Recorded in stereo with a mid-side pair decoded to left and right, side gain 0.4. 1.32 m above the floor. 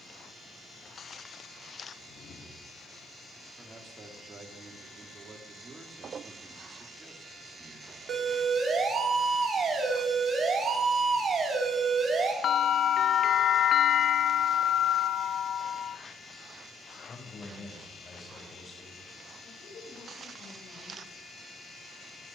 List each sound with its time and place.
2.0 s a whoosh: 60° left, 2.5 m
3.6 s a man speaking: 35° right, 3.5 m
8.1 s a siren: 50° right, 3.5 m
12.4 s a bell: 60° left, 0.7 m
17.1 s a man speaking: 40° left, 6 m
19.4 s a woman speaking: 60° left, 6.5 m